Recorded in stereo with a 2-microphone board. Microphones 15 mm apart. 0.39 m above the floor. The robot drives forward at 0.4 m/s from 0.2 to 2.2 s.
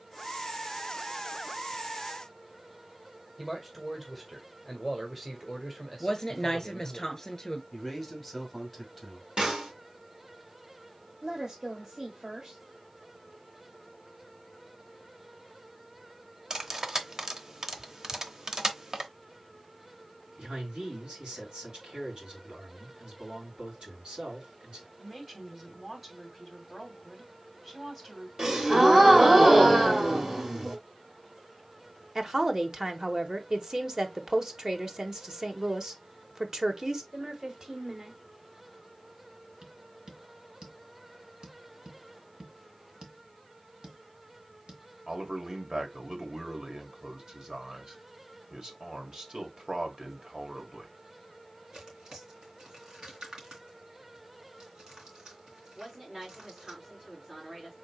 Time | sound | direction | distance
3.4 | a man speaking | centre (ahead or behind) | 1.6 m
6.0 | a woman speaking | 30° left (ahead or behind) | 1.4 m
7.7 | a man speaking | 5° left (ahead or behind) | 3.5 m
9.4 | a snare drum | 75° right (ahead or behind) | 2.5 m
11.2 | a woman speaking | 35° right (ahead or behind) | 1.3 m
16.5 | cutlery clinking | 30° right (ahead or behind) | 0.9 m
20.4 | a man speaking | 70° right (ahead or behind) | 3 m
25.0 | a woman speaking | 15° right (ahead or behind) | 2.5 m
28.4 | a gasp | 50° right (ahead or behind) | 1.5 m
32.1 | a woman speaking | 40° right (ahead or behind) | 1.1 m
37.1 | a woman speaking | 50° right (ahead or behind) | 1.7 m
39.6 | tapping | 70° right (ahead or behind) | 1.6 m
45.1 | a man speaking | 45° right (ahead or behind) | 1.7 m
51.7 | tearing paper | 55° right (ahead or behind) | 2.5 m
55.8 | a woman speaking | 35° right (ahead or behind) | 3.5 m